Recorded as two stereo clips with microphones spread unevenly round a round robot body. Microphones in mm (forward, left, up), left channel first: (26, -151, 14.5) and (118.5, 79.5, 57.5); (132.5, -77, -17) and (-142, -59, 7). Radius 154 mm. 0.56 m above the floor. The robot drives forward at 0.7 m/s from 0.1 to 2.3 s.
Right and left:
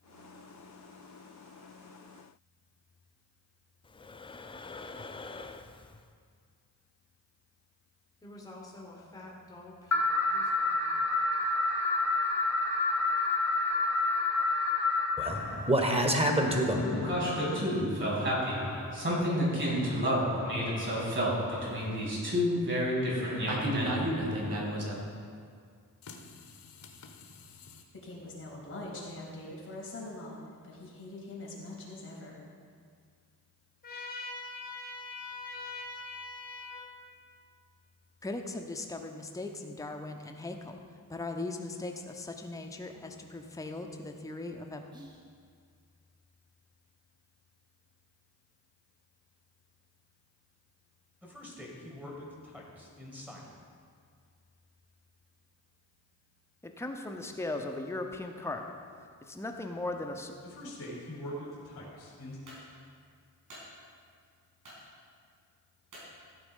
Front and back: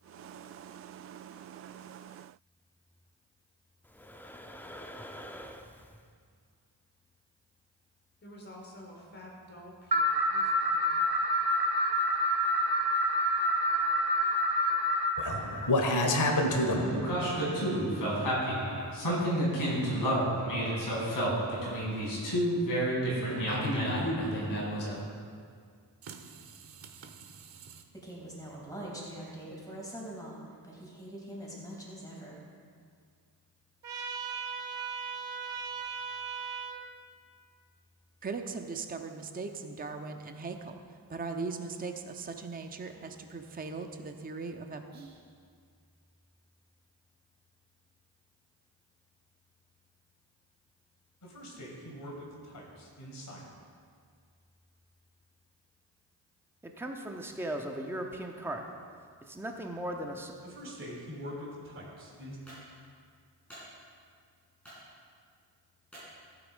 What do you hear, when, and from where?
3.8 s breathing: 75° right, 0.6 m
8.2 s a woman speaking: 45° right, 2 m
9.9 s an alarm: 120° right, 2.5 m
15.2 s a man speaking: straight ahead, 1.8 m
16.9 s a man speaking: 25° left, 5 m
23.5 s a man speaking: 45° left, 2.5 m
26.0 s a running tap: 140° right, 1.0 m
27.9 s a woman speaking: 80° right, 4 m
33.8 s a trumpet: 170° right, 1.1 m
38.2 s a woman speaking: 150° right, 0.7 m
44.9 s whispering: 145° left, 0.6 m
51.2 s a man speaking: 20° right, 3 m
56.6 s a man speaking: 100° right, 0.8 m
60.4 s a man speaking: 140° right, 3.5 m
62.5 s a clunk: 85° left, 5 m